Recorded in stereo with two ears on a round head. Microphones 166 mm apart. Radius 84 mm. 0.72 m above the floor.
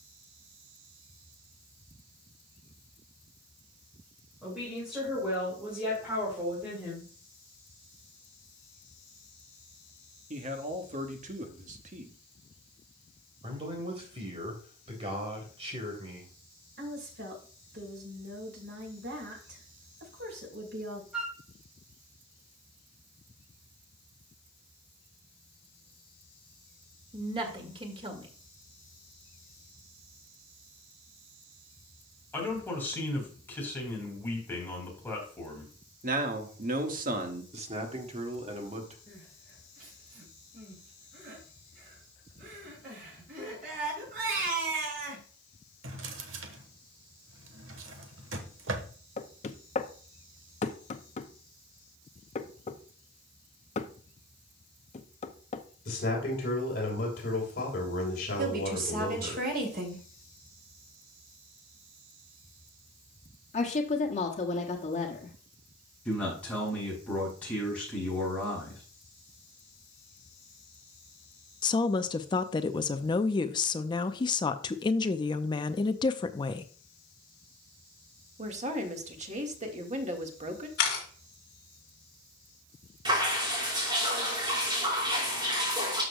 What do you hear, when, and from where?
4.4 s a woman speaking: 5° right (ahead or behind), 4.5 m; by 7.1 s 10° right (ahead or behind), 3 m
10.3 s a man speaking: 40° right (ahead or behind), 1.1 m
13.4 s a man speaking: 30° right (ahead or behind), 4 m
16.8 s a woman speaking: 65° right (ahead or behind), 4.5 m
21.1 s a flute: 5° right (ahead or behind), 0.9 m
27.1 s a woman speaking: 30° right (ahead or behind), 2.0 m
32.3 s a man speaking: 10° left (ahead or behind), 3 m
36.0 s a man speaking: 50° right (ahead or behind), 1.4 m
37.5 s a man speaking: 35° right (ahead or behind), 1.6 m
39.1 s crying: 55° right (ahead or behind), 5 m
45.8 s a drawer: 70° right (ahead or behind), 1.3 m
49.2 s knocking: 35° left (ahead or behind), 0.7 m
55.9 s a man speaking: 55° left (ahead or behind), 3 m
58.4 s a woman speaking: 55° right (ahead or behind), 4 m
63.5 s a woman speaking: 40° left (ahead or behind), 1.3 m
66.0 s a man speaking: 5° left (ahead or behind), 6 m
71.6 s a woman speaking: 25° left (ahead or behind), 0.5 m
78.4 s a woman speaking: 40° right (ahead or behind), 1.6 m
80.8 s a camera shutter: 55° left (ahead or behind), 4 m
83.0 s dripping: 25° right (ahead or behind), 4.5 m